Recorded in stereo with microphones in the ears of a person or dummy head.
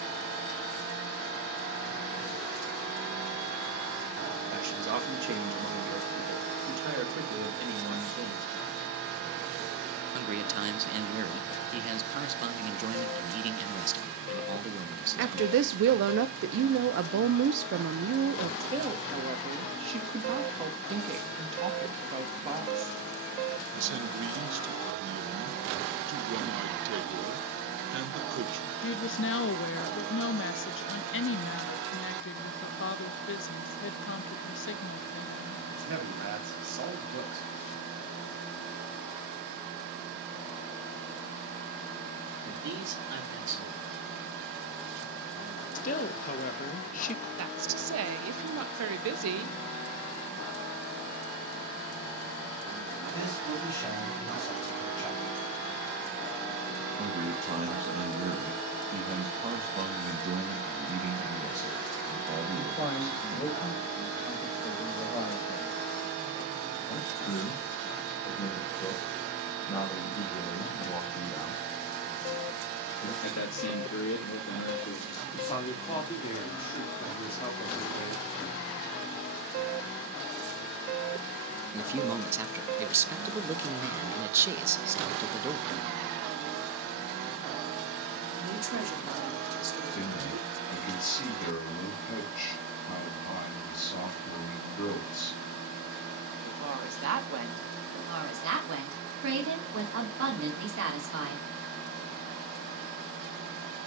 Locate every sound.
4.5 s a man speaking: 55° right (ahead or behind), 2 m
10.1 s a man speaking: 45° right (ahead or behind), 0.7 m
15.2 s a woman speaking: 65° right (ahead or behind), 0.5 m
18.6 s a woman speaking: 30° right (ahead or behind), 1.8 m
23.7 s a man speaking: 60° right (ahead or behind), 0.9 m
28.8 s a woman speaking: 55° left (ahead or behind), 0.5 m
35.7 s a man speaking: 70° right (ahead or behind), 2.5 m
42.5 s a man speaking: 50° right (ahead or behind), 2.5 m
45.8 s a woman speaking: 45° left (ahead or behind), 0.8 m
47.4 s a woman speaking: 80° right, 1.0 m
53.1 s a man speaking: 20° left (ahead or behind), 6 m
57.0 s a man speaking: 30° right (ahead or behind), 1.7 m
62.5 s a man speaking: 35° left (ahead or behind), 4.5 m
66.9 s a man speaking: 20° left (ahead or behind), 4.5 m
73.2 s a man speaking: 80° left, 2 m
75.3 s a man speaking: 30° left (ahead or behind), 2.5 m
81.7 s a man speaking: 15° right (ahead or behind), 0.7 m
88.3 s a woman speaking: 80° right, 2.5 m
89.9 s a man speaking: 40° left (ahead or behind), 5 m
96.4 s a woman speaking: 65° right (ahead or behind), 1.7 m
97.9 s a woman speaking: 65° right (ahead or behind), 2.5 m